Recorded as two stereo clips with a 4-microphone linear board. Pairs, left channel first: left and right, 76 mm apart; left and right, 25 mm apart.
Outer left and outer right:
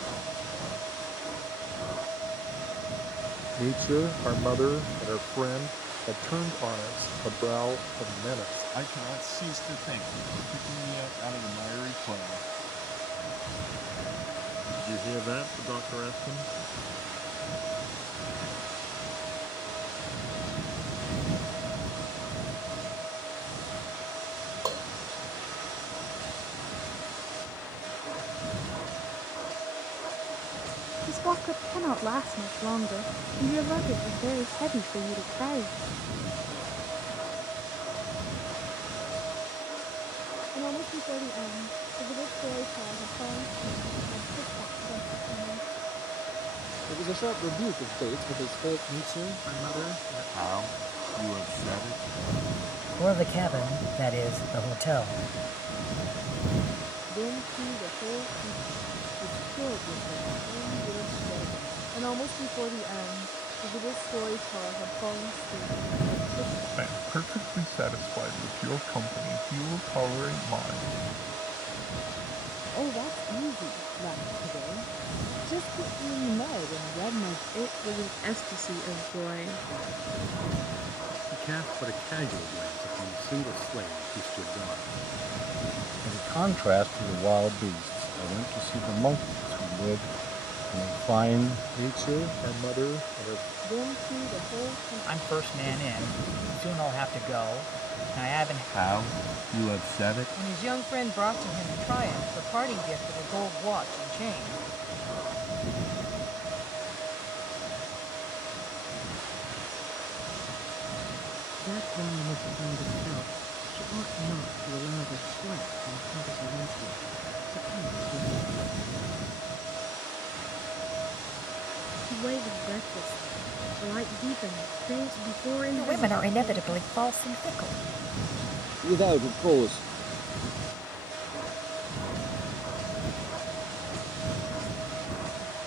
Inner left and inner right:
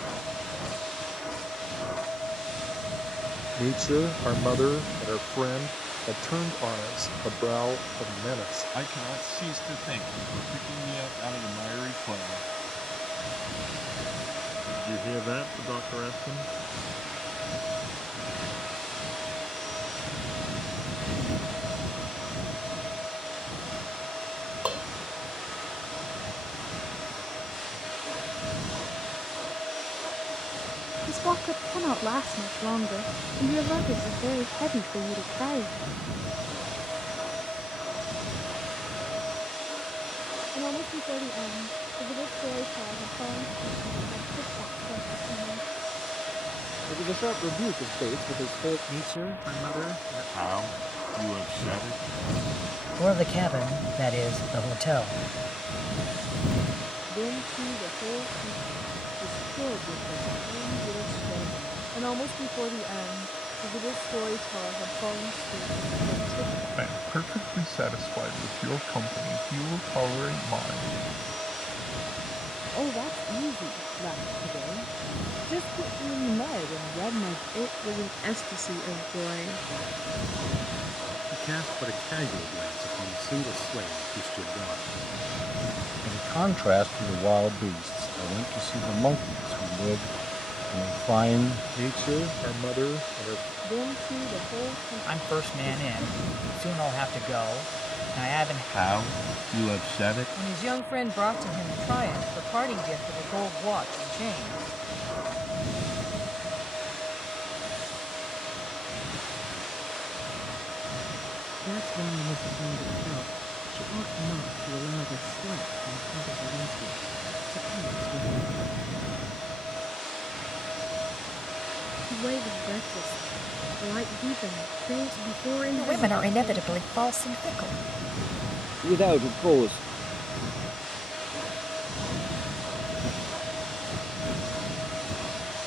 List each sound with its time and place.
3.6 s a man speaking: 20° right (ahead or behind)
8.7 s a man speaking: 50° right (ahead or behind)
14.8 s a man speaking: 20° right (ahead or behind)
24.6 s dishes clattering: 50° right (ahead or behind)
31.1 s a woman speaking: 10° right (ahead or behind)
40.5 s a woman speaking: 50° left (ahead or behind)
46.9 s a man speaking: 65° left (ahead or behind)
48.9 s a man speaking: 55° right (ahead or behind)
50.3 s a man speaking: 35° right (ahead or behind)
53.0 s a man speaking: 35° left (ahead or behind)
57.1 s a woman speaking: 20° left (ahead or behind)
61.9 s a woman speaking: 25° left (ahead or behind)
66.8 s a man speaking: 25° right (ahead or behind)
72.7 s a woman speaking: 70° left (ahead or behind)
77.5 s a woman speaking: 10° left (ahead or behind)
81.3 s a man speaking: 20° left (ahead or behind)
86.0 s a man speaking: 20° right (ahead or behind)
91.8 s a man speaking: 60° left (ahead or behind)
93.6 s a woman speaking: 35° right (ahead or behind)
95.1 s a man speaking: 20° left (ahead or behind)
98.7 s a man speaking: 40° left (ahead or behind)
100.4 s a woman speaking: 15° left (ahead or behind)
111.6 s a woman speaking: 5° right (ahead or behind)
122.1 s a woman speaking: 5° left (ahead or behind)
125.8 s a woman speaking: 20° left (ahead or behind)
128.8 s a man speaking: 80° right